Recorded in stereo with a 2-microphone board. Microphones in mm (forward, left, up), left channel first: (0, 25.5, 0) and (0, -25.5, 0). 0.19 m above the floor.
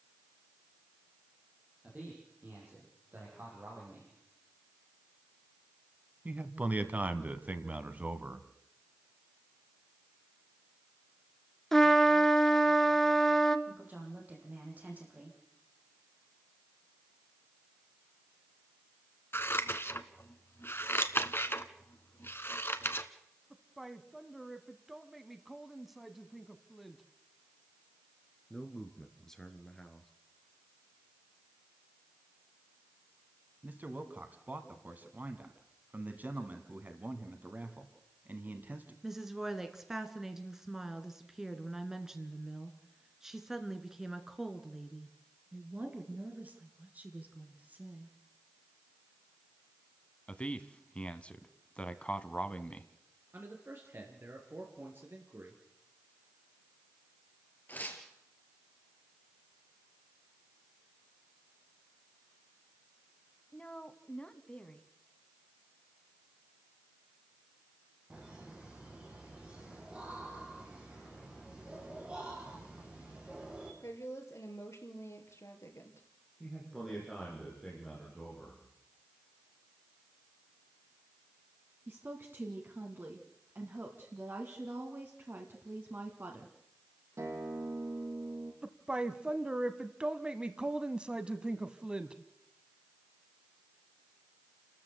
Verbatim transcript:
A thief, he answered, but I caught robbing me. He had plenty of time to think matters over. Uncle John looked at the man attentively. By thunder, if it don't make me cold inside to think of Flint. No movement was heard in the house. Mister Wilcox bought the horse at Wyandotte from the gentleman who had won him at the raffle, and he intends to... Missus Roylake's fascinating smile disappeared when I mentioned the mill. She suddenly became a cold lady. I wondered nervously what she was going to say. A thief, he answered, that I caught robbing me. Under the first head, there are four points of inquiry. No, not very. Credulous and emotionally extravagant. He had plenty of time to think matters over. He spoke to me kindly, and hoped that I should always try to please my father. By thunder, if it don't make me cold inside to think of Flint.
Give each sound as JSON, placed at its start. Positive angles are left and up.
{"t": 1.8, "sound": "a man speaking", "side_deg": -35, "distance_m": 8.0}
{"t": 6.2, "sound": "a man speaking", "side_deg": -30, "distance_m": 1.4}
{"t": 11.7, "sound": "a trumpet", "side_deg": 5, "distance_m": 1.2}
{"t": 13.7, "sound": "a woman speaking", "side_deg": -35, "distance_m": 7.0}
{"t": 19.3, "sound": "scissors", "side_deg": 50, "distance_m": 1.0}
{"t": 23.5, "sound": "a woman speaking", "side_deg": -5, "distance_m": 1.1}
{"t": 28.5, "sound": "a man speaking", "side_deg": 10, "distance_m": 2.5}
{"t": 33.6, "sound": "a man speaking", "side_deg": -35, "distance_m": 1.7}
{"t": 39.0, "sound": "a woman speaking", "side_deg": -10, "distance_m": 2.0}
{"t": 45.5, "sound": "a woman speaking", "side_deg": -35, "distance_m": 2.5}
{"t": 50.3, "sound": "a man speaking", "side_deg": 25, "distance_m": 1.2}
{"t": 53.3, "sound": "a man speaking", "side_deg": -50, "distance_m": 3.5}
{"t": 57.7, "sound": "tearing paper", "side_deg": 35, "distance_m": 3.5}
{"t": 63.5, "sound": "a woman speaking", "side_deg": 20, "distance_m": 1.4}
{"t": 68.1, "sound": "laughter", "side_deg": -20, "distance_m": 8.5}
{"t": 73.8, "sound": "a woman speaking", "side_deg": 70, "distance_m": 3.5}
{"t": 76.4, "sound": "a man speaking", "side_deg": -5, "distance_m": 6.5}
{"t": 81.9, "sound": "a woman speaking", "side_deg": -45, "distance_m": 1.9}
{"t": 87.2, "sound": "a guitar", "side_deg": -75, "distance_m": 5.0}
{"t": 88.6, "sound": "a woman speaking", "side_deg": -20, "distance_m": 1.0}